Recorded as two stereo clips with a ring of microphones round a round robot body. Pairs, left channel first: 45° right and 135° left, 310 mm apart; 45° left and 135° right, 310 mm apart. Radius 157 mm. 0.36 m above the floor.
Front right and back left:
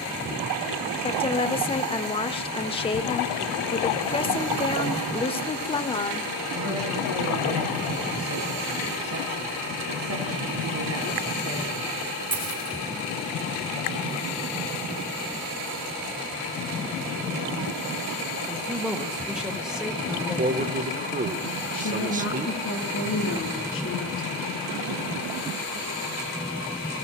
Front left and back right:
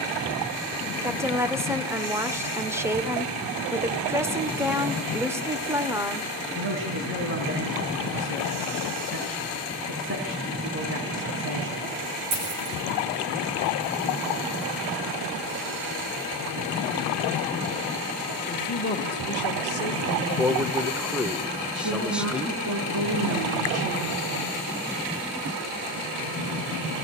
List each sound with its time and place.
1.0 s a woman speaking: 70° right, 1.3 m
6.5 s a man speaking: 175° left, 3 m
12.3 s a dropped coin: 150° right, 8.5 m
18.5 s a man speaking: 50° left, 1.6 m
20.4 s a man speaking: 140° left, 0.9 m
21.7 s a woman speaking: 95° right, 4.5 m